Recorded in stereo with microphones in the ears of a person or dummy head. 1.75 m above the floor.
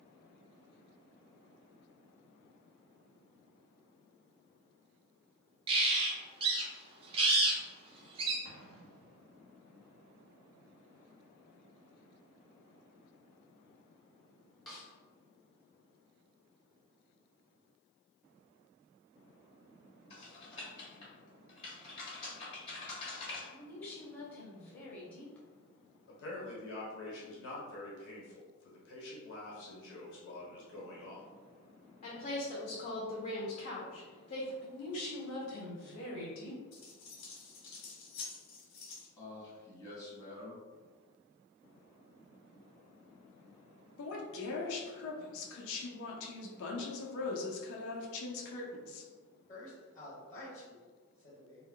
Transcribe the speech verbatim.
Apparently, the operation is not very painful, for the patient laughs and jokes while it is going on. At a place that was called the Ram's Couch, they knew she loved him very deep. Ah, uh, yes, madam. For what garish purpose could she want to use bunches of roses cut out of chintz curtains? First, I'll light you, said the bear.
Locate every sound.
5.7 s a bird: 30° right (ahead or behind), 0.7 m
8.4 s an explosion: 85° right, 0.5 m
14.7 s a snare drum: centre (ahead or behind), 0.5 m
20.1 s typing on a keyboard: 35° left (ahead or behind), 1.1 m
23.5 s a woman speaking: 10° left (ahead or behind), 0.7 m
26.1 s a man speaking: 70° left (ahead or behind), 1.0 m
32.0 s a woman speaking: 40° left (ahead or behind), 0.5 m
34.6 s a woman speaking: 75° left (ahead or behind), 1.1 m
36.7 s keys jangling: 60° left (ahead or behind), 1.3 m
39.2 s a man speaking: 20° left (ahead or behind), 1.5 m
44.0 s a woman speaking: 80° left, 0.7 m
49.5 s a man speaking: 25° left (ahead or behind), 1.3 m